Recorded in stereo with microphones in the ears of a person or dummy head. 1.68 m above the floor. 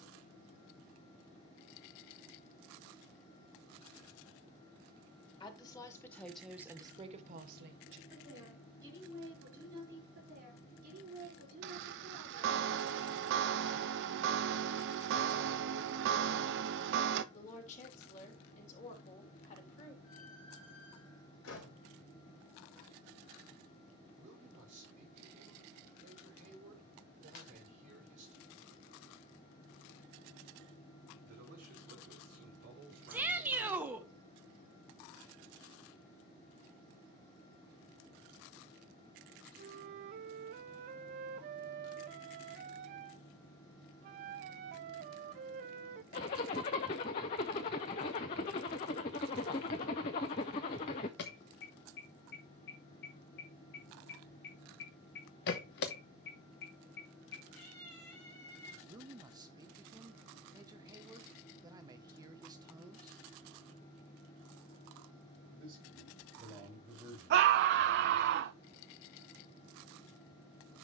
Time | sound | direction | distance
5.4 | a woman speaking | 25° left (ahead or behind) | 2 m
8.1 | a woman speaking | 20° right (ahead or behind) | 6 m
10.2 | a woman speaking | 45° right (ahead or behind) | 5.5 m
11.6 | a chime | 65° right (ahead or behind) | 0.8 m
17.3 | a woman speaking | 40° left (ahead or behind) | 3 m
20.0 | a squeak | 35° left (ahead or behind) | 3 m
21.4 | a door slam | 75° left (ahead or behind) | 4.5 m
24.1 | a man speaking | 35° right (ahead or behind) | 5.5 m
27.4 | a ringtone | 40° left (ahead or behind) | 1.8 m
31.2 | a man speaking | 45° right (ahead or behind) | 5.5 m
33.1 | a shout | 5° right (ahead or behind) | 1.3 m
39.6 | a flute | 30° right (ahead or behind) | 0.6 m
46.1 | a zipper | 20° left (ahead or behind) | 0.6 m
51.2 | an alarm | 45° left (ahead or behind) | 1.0 m
57.5 | a cat meowing | 10° left (ahead or behind) | 1.9 m
58.8 | a man speaking | 20° right (ahead or behind) | 1.0 m
65.5 | a man speaking | 20° right (ahead or behind) | 6 m
67.3 | a scream | 60° right (ahead or behind) | 0.5 m